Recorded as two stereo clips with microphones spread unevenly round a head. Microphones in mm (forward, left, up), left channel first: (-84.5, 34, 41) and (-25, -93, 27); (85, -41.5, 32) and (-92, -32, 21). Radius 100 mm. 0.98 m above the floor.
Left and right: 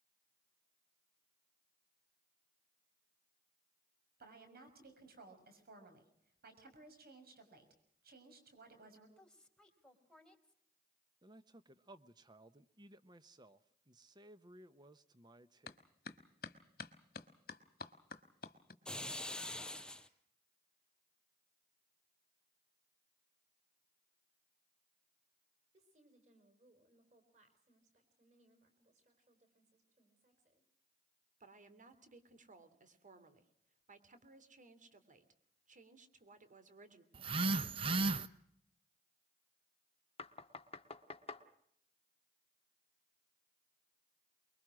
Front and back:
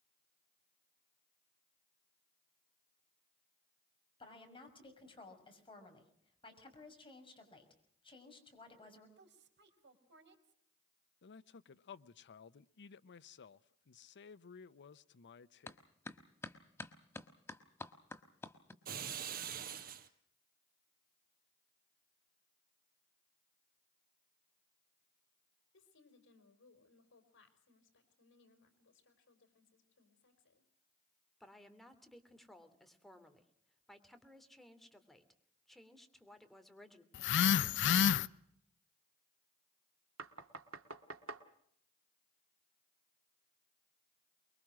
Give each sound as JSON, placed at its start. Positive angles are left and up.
{"t": 4.2, "sound": "a woman speaking", "azimuth_deg": -65, "distance_m": 6.0}
{"t": 9.2, "sound": "a woman speaking", "azimuth_deg": -160, "distance_m": 4.5}
{"t": 11.2, "sound": "a man speaking", "azimuth_deg": -5, "distance_m": 0.8}
{"t": 15.7, "sound": "a clap", "azimuth_deg": 75, "distance_m": 1.2}
{"t": 18.9, "sound": "breaking glass", "azimuth_deg": -170, "distance_m": 1.3}
{"t": 25.7, "sound": "a woman speaking", "azimuth_deg": -15, "distance_m": 5.0}
{"t": 31.4, "sound": "a woman speaking", "azimuth_deg": -90, "distance_m": 3.0}
{"t": 37.1, "sound": "a phone buzzing", "azimuth_deg": -10, "distance_m": 0.6}
{"t": 40.2, "sound": "knocking", "azimuth_deg": 165, "distance_m": 1.6}